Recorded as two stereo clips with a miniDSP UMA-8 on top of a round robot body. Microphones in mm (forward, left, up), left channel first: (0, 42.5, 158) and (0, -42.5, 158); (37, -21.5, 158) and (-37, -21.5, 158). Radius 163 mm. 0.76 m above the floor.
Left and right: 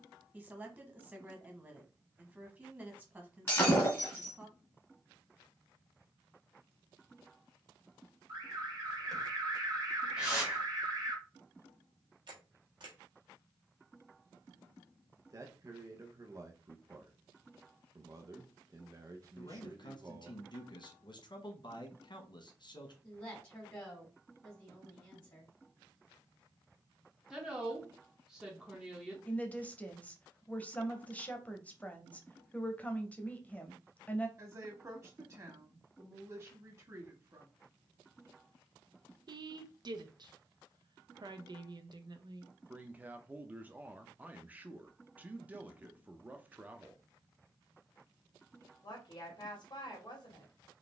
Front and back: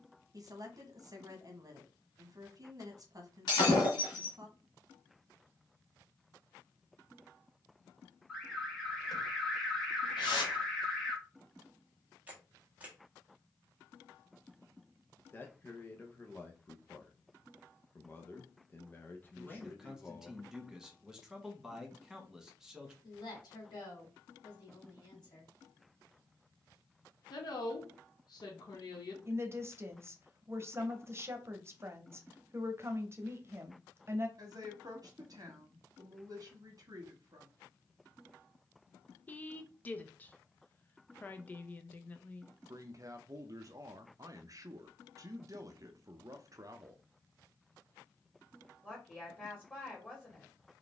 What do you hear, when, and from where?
0.3 s a woman speaking: 155° right, 1.4 m
3.5 s breaking glass: 30° left, 2.0 m
8.3 s an alarm: 90° right, 2.5 m
10.2 s a whoosh: 5° right, 1.4 m
12.3 s a camera shutter: 110° right, 1.6 m
15.2 s a man speaking: 55° right, 0.9 m
19.4 s a man speaking: 100° left, 1.3 m
23.0 s a woman speaking: 30° left, 2.0 m
27.3 s a woman speaking: 5° right, 1.3 m
29.2 s a woman speaking: 155° left, 1.0 m
34.4 s a woman speaking: 145° right, 1.6 m
39.3 s a woman speaking: 65° right, 0.8 m
42.7 s a man speaking: 155° right, 0.6 m
48.8 s a woman speaking: 70° left, 1.7 m